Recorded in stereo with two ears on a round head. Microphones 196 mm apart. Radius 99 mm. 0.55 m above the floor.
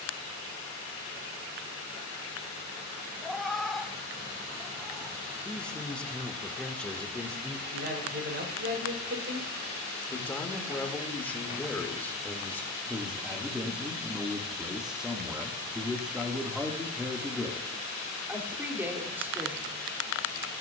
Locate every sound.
3.2 s a cat meowing: centre (ahead or behind), 0.7 m
5.5 s a man speaking: 5° left (ahead or behind), 1.1 m
7.7 s a man speaking: 60° right (ahead or behind), 2.5 m
10.1 s a man speaking: 10° left (ahead or behind), 1.5 m
12.9 s a man speaking: 5° right (ahead or behind), 1.1 m
18.3 s a woman speaking: 10° right (ahead or behind), 1.6 m